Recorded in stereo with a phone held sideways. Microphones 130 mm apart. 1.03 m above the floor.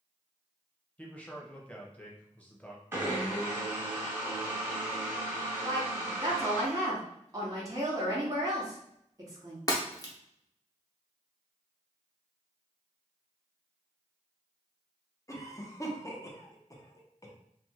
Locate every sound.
1.0 s a man speaking: 10° left (ahead or behind), 0.8 m
2.9 s a blender: 20° right (ahead or behind), 1.2 m
5.6 s a woman speaking: 30° right (ahead or behind), 0.8 m
9.7 s breaking glass: 30° left (ahead or behind), 0.7 m
15.3 s a cough: 25° left (ahead or behind), 0.7 m